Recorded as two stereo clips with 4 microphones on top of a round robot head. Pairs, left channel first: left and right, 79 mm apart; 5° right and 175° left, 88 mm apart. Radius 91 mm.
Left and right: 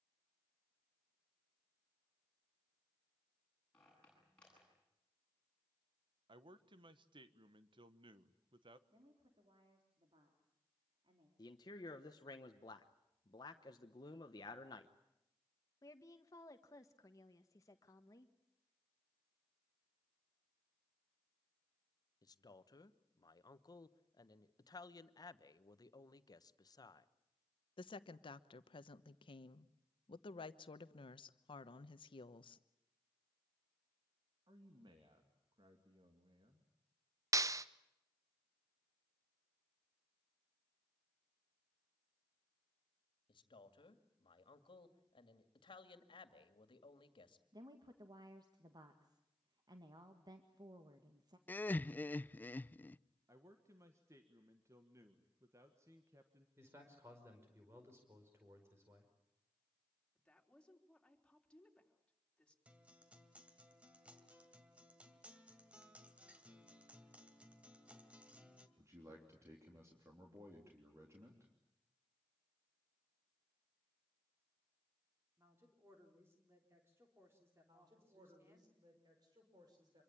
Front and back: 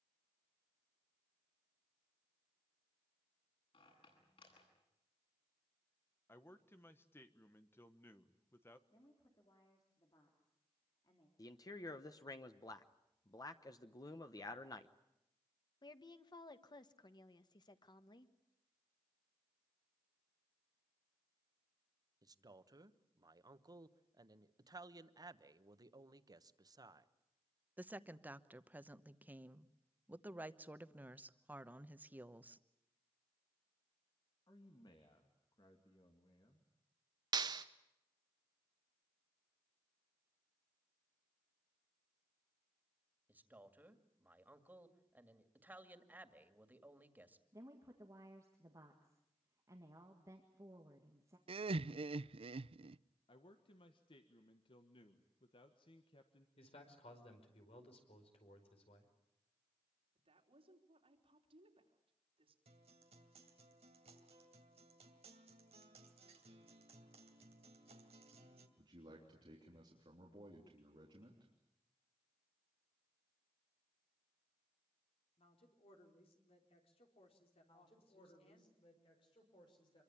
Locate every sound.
3.7 s a squeak: 10° left, 9 m
6.3 s a man speaking: 75° right, 1.3 m
8.9 s a woman speaking: 60° right, 3.5 m
11.4 s a man speaking: 45° left, 1.1 m
15.8 s a woman speaking: 35° left, 1.5 m
22.2 s a man speaking: 130° left, 1.3 m
27.8 s a woman speaking: 105° left, 1.0 m
34.5 s a man speaking: 55° right, 2.5 m
37.3 s a clap: 140° right, 0.9 m
43.3 s a man speaking: 105° left, 2 m
47.5 s a woman speaking: 125° right, 1.9 m
51.5 s laughter: 160° left, 0.6 m
53.3 s a man speaking: 35° right, 1.5 m
56.6 s a man speaking: 25° right, 5 m
60.1 s a woman speaking: 165° left, 4 m
62.6 s a guitar: 165° right, 2 m
68.8 s a man speaking: 145° right, 3.5 m
75.4 s a woman speaking: 25° right, 3.5 m
77.7 s a woman speaking: 45° right, 6 m